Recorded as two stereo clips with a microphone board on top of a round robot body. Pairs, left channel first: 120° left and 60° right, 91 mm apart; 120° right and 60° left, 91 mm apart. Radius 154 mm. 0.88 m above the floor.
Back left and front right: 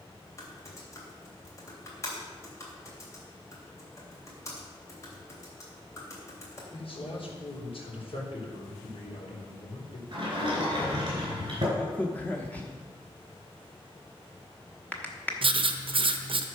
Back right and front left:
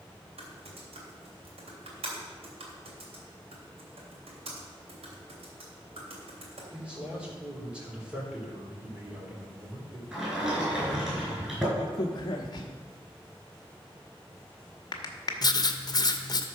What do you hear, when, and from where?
0.4 s typing on a keyboard: 60° left, 3 m
6.7 s a man speaking: 135° left, 4 m
10.1 s a sliding door: 20° right, 4.5 m
11.8 s a crack: 165° right, 1.1 m
15.4 s writing: 75° right, 0.9 m